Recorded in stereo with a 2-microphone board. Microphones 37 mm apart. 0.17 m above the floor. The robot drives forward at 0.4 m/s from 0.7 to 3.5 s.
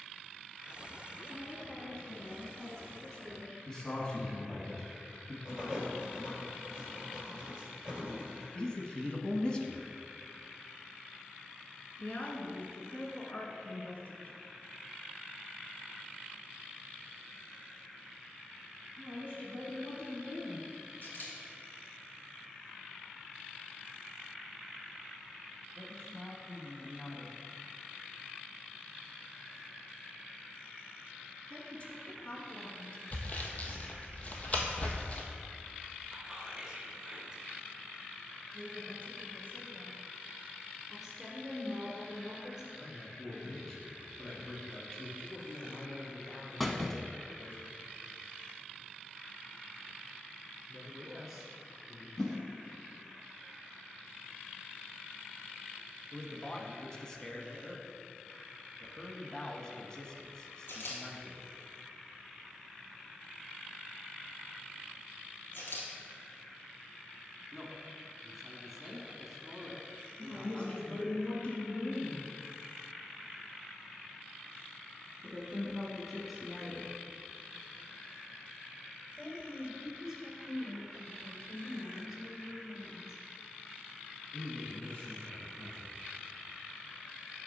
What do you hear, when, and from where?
1.3 s a woman speaking: 20° left (ahead or behind), 1.5 m; by 3.6 s 15° left (ahead or behind), 1.9 m
3.7 s a man speaking: 20° left (ahead or behind), 1.3 m
5.5 s writing: 10° right (ahead or behind), 2.5 m
8.6 s a man speaking: 25° left (ahead or behind), 1.0 m
12.0 s a woman speaking: 35° left (ahead or behind), 1.8 m
19.0 s a woman speaking: 55° left (ahead or behind), 2.5 m
21.0 s a camera shutter: 50° left (ahead or behind), 2 m
25.8 s a man speaking: 5° left (ahead or behind), 1.0 m
31.5 s a woman speaking: 30° left (ahead or behind), 1.9 m
33.1 s sawing: 35° left (ahead or behind), 1.1 m
36.1 s whispering: 20° right (ahead or behind), 1.6 m
38.5 s a woman speaking: 55° left (ahead or behind), 3 m
40.9 s a woman speaking: 10° right (ahead or behind), 1.9 m
42.8 s a man speaking: 10° left (ahead or behind), 2 m
45.2 s a man speaking: 55° left (ahead or behind), 3 m
46.6 s a squeak: centre (ahead or behind), 0.5 m
50.7 s a man speaking: 5° right (ahead or behind), 1.9 m
52.2 s a whoosh: 15° left (ahead or behind), 1.2 m
56.1 s a man speaking: 20° left (ahead or behind), 1.1 m
60.7 s a camera shutter: 65° left (ahead or behind), 2.5 m
67.5 s a man speaking: 10° right (ahead or behind), 1.2 m
70.2 s a woman speaking: 30° left (ahead or behind), 1.9 m
75.2 s a woman speaking: 5° right (ahead or behind), 1.3 m
79.2 s a woman speaking: centre (ahead or behind), 2.5 m
84.3 s a man speaking: 30° left (ahead or behind), 1.5 m